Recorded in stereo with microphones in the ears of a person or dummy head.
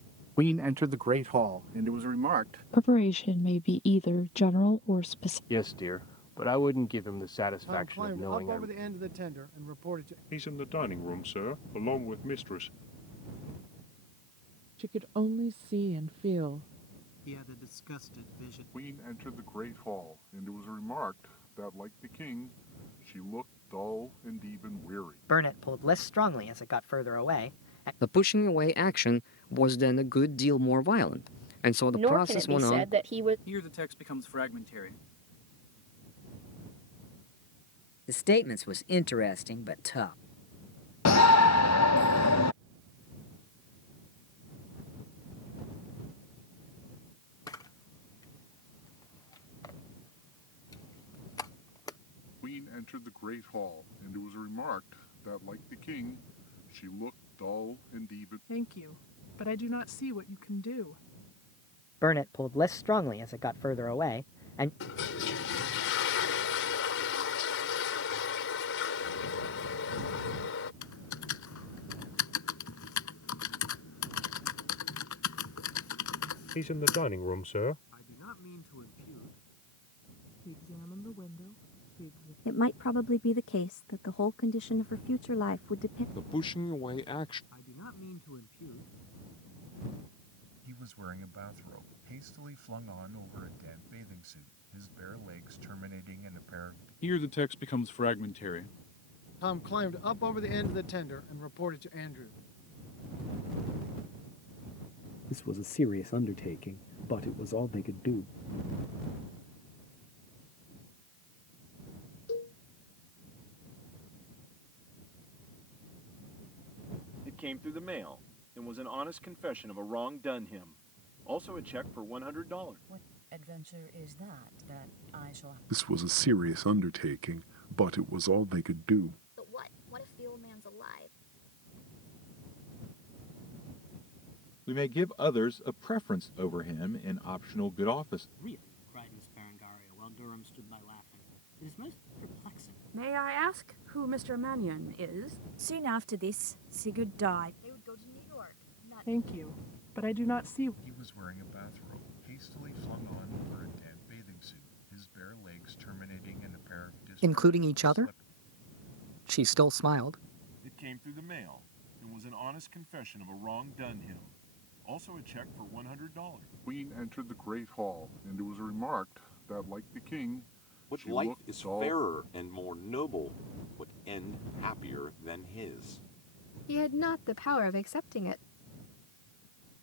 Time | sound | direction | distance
0.4 | a man speaking | 20° left (ahead or behind) | ?
2.7 | a woman speaking | 35° left (ahead or behind) | ?
5.5 | a man speaking | 15° left (ahead or behind) | ?
7.7 | a man speaking | 45° right (ahead or behind) | ?
10.3 | a man speaking | 35° left (ahead or behind) | ?
14.8 | a woman speaking | 30° right (ahead or behind) | ?
17.2 | a man speaking | 75° left (ahead or behind) | ?
18.7 | a man speaking | 5° left (ahead or behind) | ?
25.3 | a man speaking | 80° left | ?
28.0 | a man speaking | 50° left (ahead or behind) | ?
31.9 | a woman speaking | 30° right (ahead or behind) | ?
33.5 | a man speaking | 60° left (ahead or behind) | ?
38.1 | a man speaking | 50° left (ahead or behind) | ?
41.0 | a shout | 85° left | ?
47.5 | a camera shutter | 15° left (ahead or behind) | ?
52.4 | a man speaking | 65° left (ahead or behind) | ?
58.5 | a woman speaking | 85° left | ?
62.0 | a man speaking | 15° left (ahead or behind) | ?
64.8 | a toilet flushing | 65° left (ahead or behind) | ?
70.8 | typing on a keyboard | 75° left (ahead or behind) | ?
76.5 | a man speaking | 35° left (ahead or behind) | ?
77.9 | a man speaking | 70° left (ahead or behind) | ?
80.5 | a woman speaking | 15° left (ahead or behind) | ?
82.5 | a woman speaking | 60° left (ahead or behind) | ?
86.2 | a man speaking | 30° left (ahead or behind) | ?
87.5 | a man speaking | 85° left | ?
90.7 | a man speaking | 70° right (ahead or behind) | ?
97.0 | a man speaking | 40° left (ahead or behind) | ?
99.4 | a man speaking | 55° left (ahead or behind) | ?
105.3 | a man speaking | 35° left (ahead or behind) | ?
112.3 | a cowbell | 65° left (ahead or behind) | ?
117.2 | a man speaking | 5° right (ahead or behind) | ?
122.9 | a woman speaking | 40° right (ahead or behind) | ?
125.7 | a man speaking | 70° right (ahead or behind) | ?
129.4 | a woman speaking | 55° left (ahead or behind) | ?
134.7 | a man speaking | 25° left (ahead or behind) | ?
138.4 | a man speaking | 35° left (ahead or behind) | ?
142.9 | a woman speaking | 70° right (ahead or behind) | ?
145.6 | a woman speaking | 60° right (ahead or behind) | ?
147.6 | a woman speaking | 80° left | ?
149.1 | a woman speaking | 10° left (ahead or behind) | ?
150.8 | a man speaking | 65° left (ahead or behind) | ?
157.2 | a man speaking | 85° right | ?
160.6 | a man speaking | 40° right (ahead or behind) | ?
166.7 | a man speaking | centre (ahead or behind) | ?
170.9 | a man speaking | 25° left (ahead or behind) | ?
176.7 | a woman speaking | 85° left | ?